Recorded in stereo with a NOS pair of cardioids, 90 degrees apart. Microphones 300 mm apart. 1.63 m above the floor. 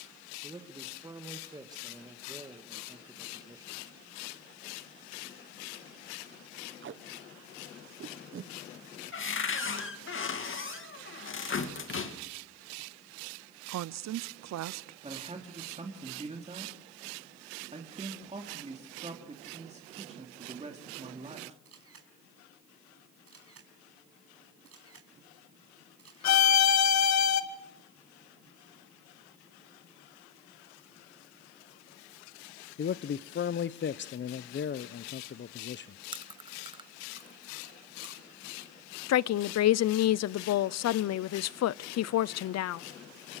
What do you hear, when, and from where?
0.4 s a man speaking: 15° right, 2 m
6.8 s tape being pulled: 40° right, 1.2 m
9.1 s a cupboard door: 40° left, 2 m
13.7 s a woman speaking: 65° right, 0.8 m
15.0 s a man speaking: 20° right, 2.5 m
21.6 s a camera shutter: 55° right, 5.5 m
26.2 s a violin: 65° left, 1.7 m
32.8 s a man speaking: 40° left, 0.7 m
36.1 s chewing: 15° right, 0.7 m
39.1 s a woman speaking: 60° left, 0.6 m